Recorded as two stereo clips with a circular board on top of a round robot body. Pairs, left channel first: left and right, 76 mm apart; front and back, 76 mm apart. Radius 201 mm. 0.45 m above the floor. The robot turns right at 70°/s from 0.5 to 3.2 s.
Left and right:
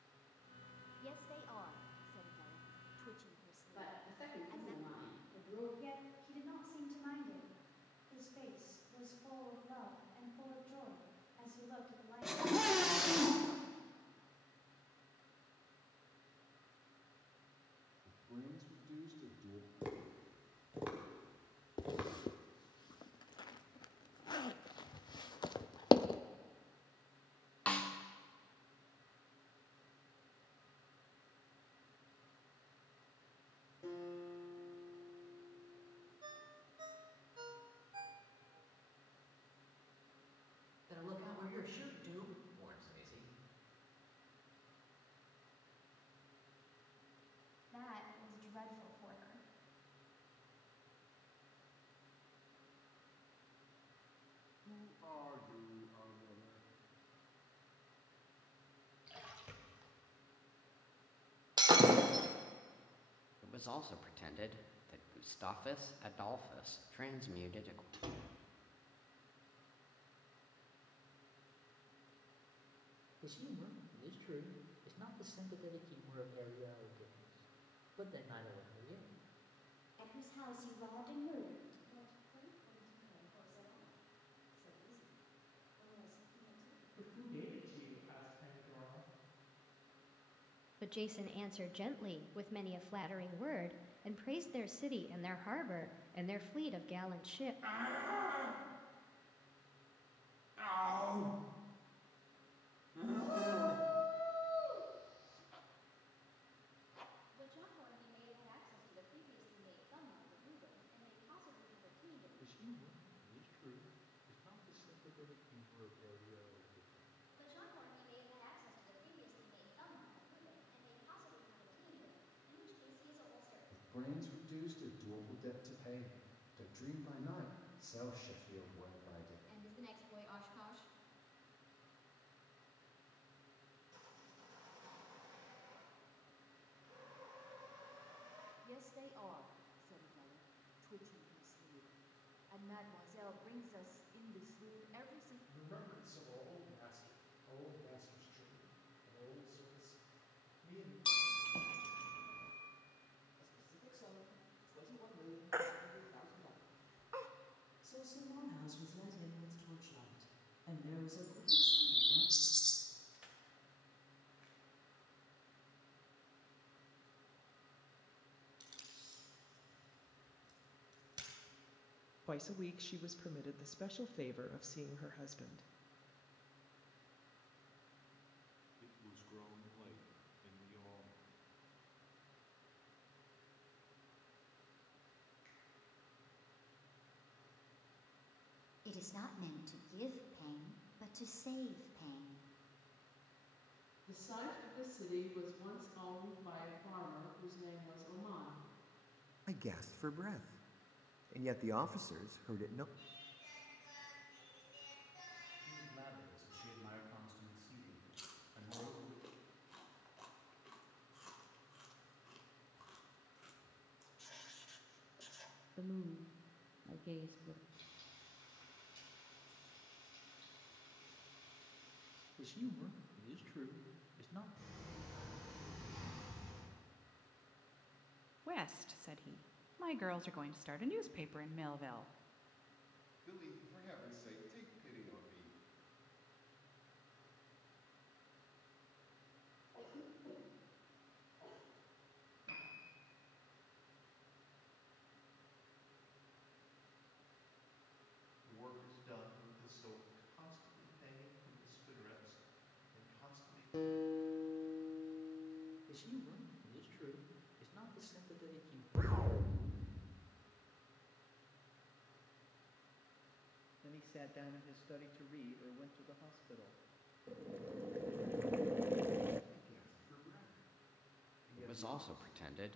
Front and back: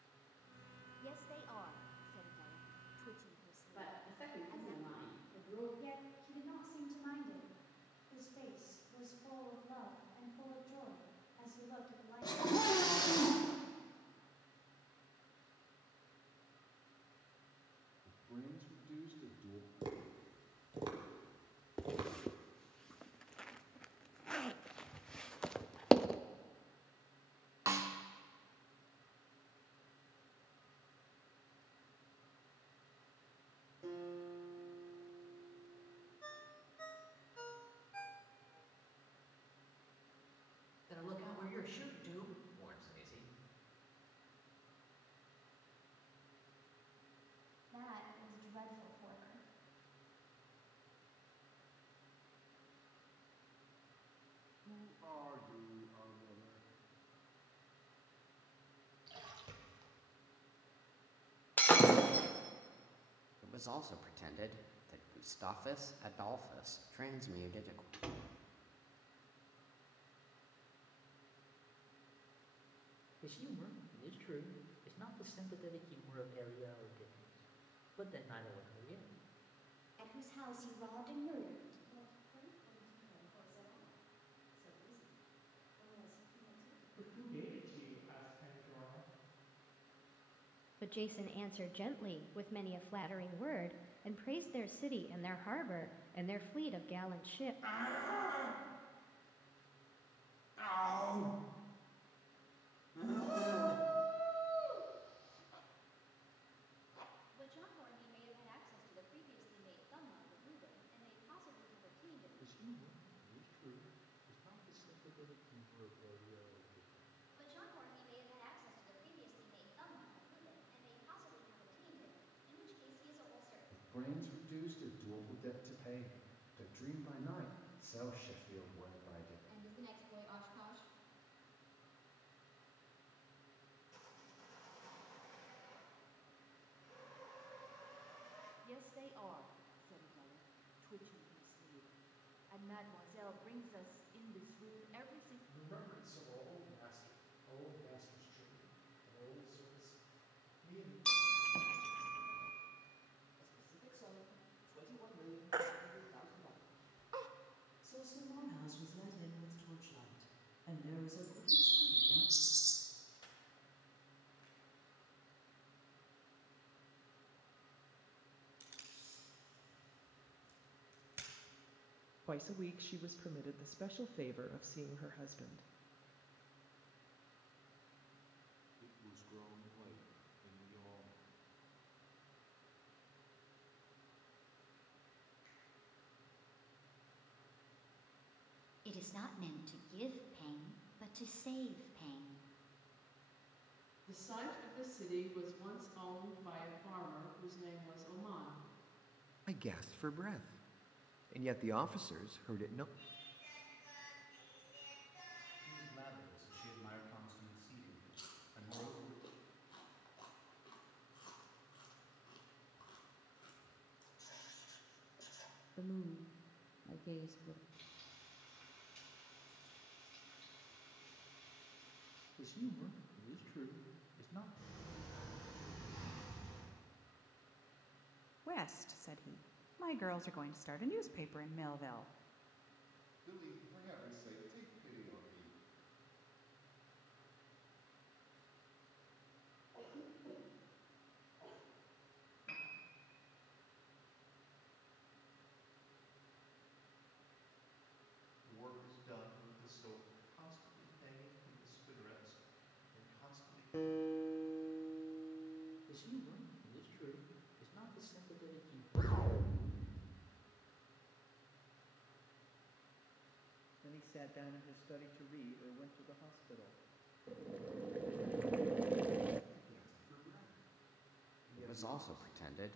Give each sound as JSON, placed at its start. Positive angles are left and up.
{"t": 1.0, "sound": "a woman speaking", "azimuth_deg": 25, "distance_m": 1.4}
{"t": 3.7, "sound": "a woman speaking", "azimuth_deg": 55, "distance_m": 2.5}
{"t": 5.8, "sound": "a woman speaking", "azimuth_deg": 15, "distance_m": 4.5}
{"t": 12.2, "sound": "a scream", "azimuth_deg": -5, "distance_m": 1.4}
{"t": 18.1, "sound": "a man speaking", "azimuth_deg": -115, "distance_m": 1.9}
{"t": 19.8, "sound": "tapping", "azimuth_deg": -165, "distance_m": 1.1}
{"t": 21.8, "sound": "a zipper", "azimuth_deg": 80, "distance_m": 0.5}
{"t": 27.7, "sound": "a snare drum", "azimuth_deg": 155, "distance_m": 1.5}
{"t": 33.8, "sound": "a guitar", "azimuth_deg": 135, "distance_m": 3.0}
{"t": 36.2, "sound": "a ringtone", "azimuth_deg": -75, "distance_m": 0.6}
{"t": 40.9, "sound": "a man speaking", "azimuth_deg": -45, "distance_m": 3.0}
{"t": 47.7, "sound": "a woman speaking", "azimuth_deg": 170, "distance_m": 4.5}
{"t": 54.6, "sound": "a man speaking", "azimuth_deg": 120, "distance_m": 1.8}
{"t": 59.1, "sound": "a splash", "azimuth_deg": -165, "distance_m": 1.2}
{"t": 61.6, "sound": "breaking glass", "azimuth_deg": -65, "distance_m": 1.3}
{"t": 63.4, "sound": "a man speaking", "azimuth_deg": 155, "distance_m": 1.1}
{"t": 67.9, "sound": "a door slam", "azimuth_deg": -105, "distance_m": 1.1}
{"t": 73.2, "sound": "a man speaking", "azimuth_deg": -70, "distance_m": 1.8}
{"t": 80.0, "sound": "a woman speaking", "azimuth_deg": 85, "distance_m": 3.5}
{"t": 81.8, "sound": "a woman speaking", "azimuth_deg": 55, "distance_m": 3.5}
{"t": 87.0, "sound": "a woman speaking", "azimuth_deg": 40, "distance_m": 4.0}
{"t": 90.8, "sound": "a woman speaking", "azimuth_deg": -25, "distance_m": 1.0}
{"t": 97.6, "sound": "a shout", "azimuth_deg": -25, "distance_m": 2.5}
{"t": 103.2, "sound": "a shout", "azimuth_deg": 75, "distance_m": 4.5}
{"t": 105.5, "sound": "a zipper", "azimuth_deg": 5, "distance_m": 2.0}
{"t": 107.3, "sound": "a woman speaking", "azimuth_deg": -75, "distance_m": 2.5}
{"t": 112.4, "sound": "a man speaking", "azimuth_deg": -165, "distance_m": 2.5}
{"t": 117.3, "sound": "a woman speaking", "azimuth_deg": 90, "distance_m": 7.5}
{"t": 123.7, "sound": "a man speaking", "azimuth_deg": 60, "distance_m": 3.0}
{"t": 129.5, "sound": "a woman speaking", "azimuth_deg": -175, "distance_m": 3.5}
{"t": 133.9, "sound": "sawing", "azimuth_deg": -55, "distance_m": 2.5}
{"t": 138.6, "sound": "a woman speaking", "azimuth_deg": -125, "distance_m": 1.7}
{"t": 145.5, "sound": "a man speaking", "azimuth_deg": 40, "distance_m": 3.0}
{"t": 151.1, "sound": "a bell", "azimuth_deg": 80, "distance_m": 0.9}
{"t": 153.4, "sound": "a man speaking", "azimuth_deg": 70, "distance_m": 3.5}
{"t": 155.5, "sound": "a baby crying", "azimuth_deg": -145, "distance_m": 0.6}
{"t": 157.8, "sound": "a woman speaking", "azimuth_deg": 50, "distance_m": 5.0}
{"t": 161.2, "sound": "a bird", "azimuth_deg": 165, "distance_m": 1.1}
{"t": 163.1, "sound": "crushing", "azimuth_deg": -15, "distance_m": 2.5}
{"t": 168.6, "sound": "tape being pulled", "azimuth_deg": -120, "distance_m": 1.8}
{"t": 172.3, "sound": "a woman speaking", "azimuth_deg": 160, "distance_m": 0.8}
{"t": 178.8, "sound": "a man speaking", "azimuth_deg": 160, "distance_m": 1.9}
{"t": 185.4, "sound": "a finger snap", "azimuth_deg": 15, "distance_m": 3.5}
{"t": 188.8, "sound": "a woman speaking", "azimuth_deg": 65, "distance_m": 1.5}
{"t": 194.1, "sound": "a woman speaking", "azimuth_deg": 90, "distance_m": 6.0}
{"t": 199.5, "sound": "a man speaking", "azimuth_deg": -115, "distance_m": 0.8}
{"t": 203.0, "sound": "singing", "azimuth_deg": 55, "distance_m": 4.0}
{"t": 205.7, "sound": "a man speaking", "azimuth_deg": -55, "distance_m": 4.5}
{"t": 208.1, "sound": "chewing", "azimuth_deg": -5, "distance_m": 1.8}
{"t": 214.2, "sound": "writing", "azimuth_deg": 5, "distance_m": 1.5}
{"t": 215.8, "sound": "a woman speaking", "azimuth_deg": -30, "distance_m": 0.8}
{"t": 217.7, "sound": "frying", "azimuth_deg": 80, "distance_m": 4.5}
{"t": 222.4, "sound": "a man speaking", "azimuth_deg": 0, "distance_m": 1.5}
{"t": 224.6, "sound": "a sliding door", "azimuth_deg": 5, "distance_m": 6.0}
{"t": 228.5, "sound": "a woman speaking", "azimuth_deg": -20, "distance_m": 0.8}
{"t": 233.2, "sound": "a man speaking", "azimuth_deg": 165, "distance_m": 4.5}
{"t": 239.7, "sound": "a cough", "azimuth_deg": 55, "distance_m": 4.0}
{"t": 242.5, "sound": "a piano", "azimuth_deg": -60, "distance_m": 2.5}
{"t": 248.5, "sound": "a man speaking", "azimuth_deg": 25, "distance_m": 4.5}
{"t": 253.7, "sound": "a guitar", "azimuth_deg": 55, "distance_m": 0.6}
{"t": 255.9, "sound": "a man speaking", "azimuth_deg": 0, "distance_m": 2.5}
{"t": 258.9, "sound": "an explosion", "azimuth_deg": -30, "distance_m": 0.6}
{"t": 263.8, "sound": "a man speaking", "azimuth_deg": 30, "distance_m": 1.1}
{"t": 267.3, "sound": "boiling", "azimuth_deg": -130, "distance_m": 0.6}
{"t": 269.5, "sound": "a man speaking", "azimuth_deg": 155, "distance_m": 2.5}
{"t": 271.6, "sound": "a man speaking", "azimuth_deg": -15, "distance_m": 0.8}